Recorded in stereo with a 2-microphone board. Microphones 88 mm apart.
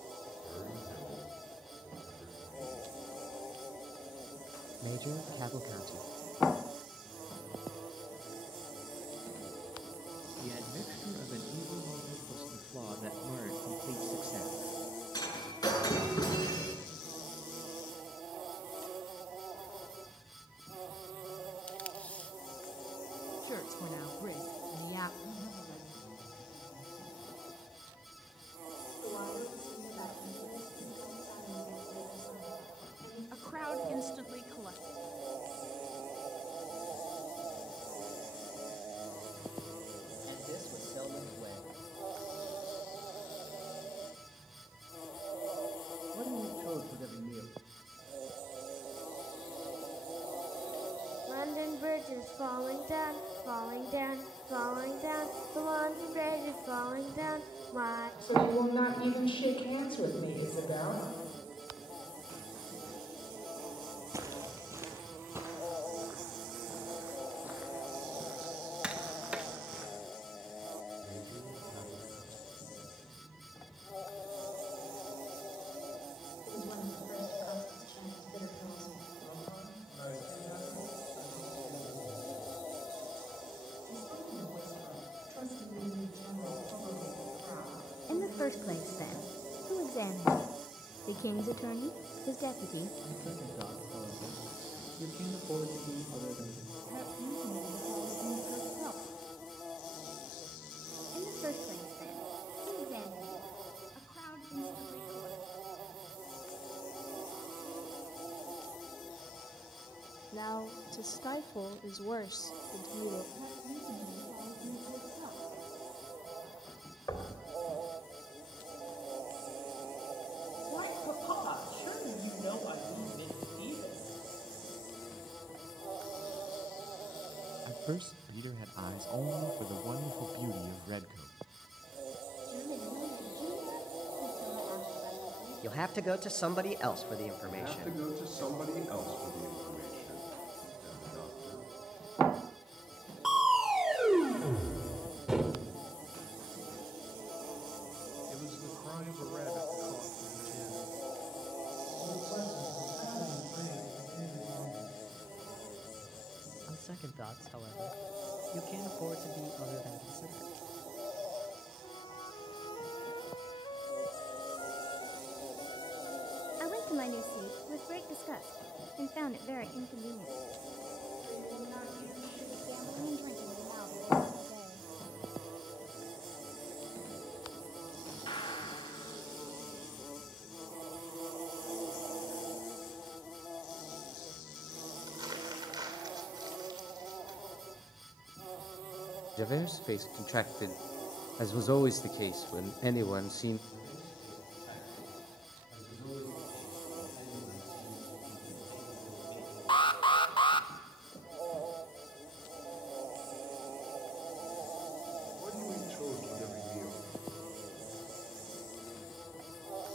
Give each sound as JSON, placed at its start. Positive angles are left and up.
{"t": 0.4, "sound": "a man speaking", "side_deg": 0, "distance_m": 4.5}
{"t": 4.8, "sound": "a man speaking", "side_deg": -50, "distance_m": 0.6}
{"t": 10.4, "sound": "a man speaking", "side_deg": -15, "distance_m": 1.1}
{"t": 15.1, "sound": "breaking glass", "side_deg": 45, "distance_m": 8.0}
{"t": 21.7, "sound": "tape being pulled", "side_deg": 15, "distance_m": 1.0}
{"t": 23.4, "sound": "a woman speaking", "side_deg": 40, "distance_m": 0.9}
{"t": 25.2, "sound": "a man speaking", "side_deg": 35, "distance_m": 2.5}
{"t": 29.0, "sound": "a woman speaking", "side_deg": 55, "distance_m": 4.0}
{"t": 33.3, "sound": "a woman speaking", "side_deg": -5, "distance_m": 0.8}
{"t": 40.3, "sound": "a man speaking", "side_deg": -45, "distance_m": 2.0}
{"t": 46.1, "sound": "a man speaking", "side_deg": -25, "distance_m": 1.7}
{"t": 51.3, "sound": "singing", "side_deg": -35, "distance_m": 0.9}
{"t": 58.2, "sound": "a woman speaking", "side_deg": 75, "distance_m": 6.0}
{"t": 64.1, "sound": "footsteps", "side_deg": -35, "distance_m": 1.9}
{"t": 68.8, "sound": "tapping", "side_deg": -10, "distance_m": 1.7}
{"t": 71.0, "sound": "a man speaking", "side_deg": -50, "distance_m": 3.0}
{"t": 76.5, "sound": "a woman speaking", "side_deg": 55, "distance_m": 5.0}
{"t": 79.2, "sound": "a man speaking", "side_deg": 45, "distance_m": 7.5}
{"t": 83.8, "sound": "a woman speaking", "side_deg": -30, "distance_m": 6.5}
{"t": 88.1, "sound": "a woman speaking", "side_deg": 35, "distance_m": 0.7}
{"t": 93.0, "sound": "a man speaking", "side_deg": -15, "distance_m": 1.7}
{"t": 96.9, "sound": "a woman speaking", "side_deg": -30, "distance_m": 1.8}
{"t": 101.1, "sound": "a woman speaking", "side_deg": -25, "distance_m": 2.0}
{"t": 104.0, "sound": "a woman speaking", "side_deg": 20, "distance_m": 2.0}
{"t": 110.3, "sound": "a woman speaking", "side_deg": 45, "distance_m": 0.6}
{"t": 113.3, "sound": "a woman speaking", "side_deg": -70, "distance_m": 2.0}
{"t": 117.1, "sound": "knocking", "side_deg": 40, "distance_m": 3.5}
{"t": 120.7, "sound": "a woman speaking", "side_deg": 75, "distance_m": 3.0}
{"t": 127.7, "sound": "a man speaking", "side_deg": -60, "distance_m": 0.5}
{"t": 132.5, "sound": "a woman speaking", "side_deg": -45, "distance_m": 3.0}
{"t": 135.6, "sound": "a man speaking", "side_deg": 10, "distance_m": 0.9}
{"t": 137.4, "sound": "a man speaking", "side_deg": -10, "distance_m": 2.5}
{"t": 143.2, "sound": "crushing", "side_deg": -5, "distance_m": 1.2}
{"t": 148.3, "sound": "a man speaking", "side_deg": -15, "distance_m": 1.6}
{"t": 152.0, "sound": "a man speaking", "side_deg": 55, "distance_m": 6.0}
{"t": 156.7, "sound": "a man speaking", "side_deg": 10, "distance_m": 0.7}
{"t": 161.8, "sound": "a flute", "side_deg": 65, "distance_m": 0.6}
{"t": 166.6, "sound": "a woman speaking", "side_deg": 20, "distance_m": 0.6}
{"t": 171.2, "sound": "a woman speaking", "side_deg": -15, "distance_m": 9.5}
{"t": 172.7, "sound": "a woman speaking", "side_deg": -55, "distance_m": 0.8}
{"t": 178.3, "sound": "a gunshot", "side_deg": 70, "distance_m": 1.8}
{"t": 185.1, "sound": "crumpling", "side_deg": -50, "distance_m": 3.0}
{"t": 189.4, "sound": "a man speaking", "side_deg": 45, "distance_m": 0.5}
{"t": 193.7, "sound": "a man speaking", "side_deg": 70, "distance_m": 6.5}
{"t": 199.7, "sound": "an alarm", "side_deg": 65, "distance_m": 1.0}
{"t": 205.4, "sound": "a man speaking", "side_deg": 0, "distance_m": 3.0}